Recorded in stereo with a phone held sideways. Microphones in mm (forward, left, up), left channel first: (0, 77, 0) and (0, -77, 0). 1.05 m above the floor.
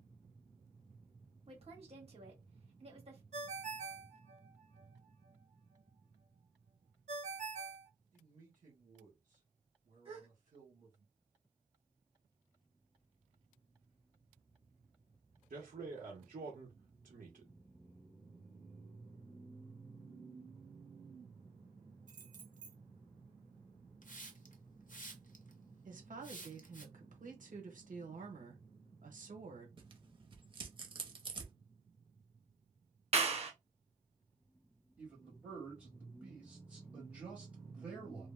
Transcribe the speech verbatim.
We plunged into it, and it was the... In Meeting Woods, we're on a film of... Jeffrey and Jordan to meet it. His father gave him a complete suit of steel armor, a sword, even the birds and the beasts adjust their luck.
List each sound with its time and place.
1.5 s a woman speaking: 45° right (ahead or behind), 1.3 m
3.3 s a ringtone: 50° right (ahead or behind), 0.6 m
8.1 s a man speaking: 60° right (ahead or behind), 1.2 m
10.1 s a gasp: 40° right (ahead or behind), 1.1 m
15.5 s a man speaking: 60° right (ahead or behind), 0.8 m
22.1 s keys jangling: 60° right (ahead or behind), 0.8 m
24.0 s a hiss: 60° left (ahead or behind), 0.5 m
25.9 s a woman speaking: 65° right (ahead or behind), 1.0 m
29.8 s tearing paper: 35° right (ahead or behind), 0.6 m
33.1 s a clap: 45° right (ahead or behind), 0.7 m
35.0 s a man speaking: 10° right (ahead or behind), 1.2 m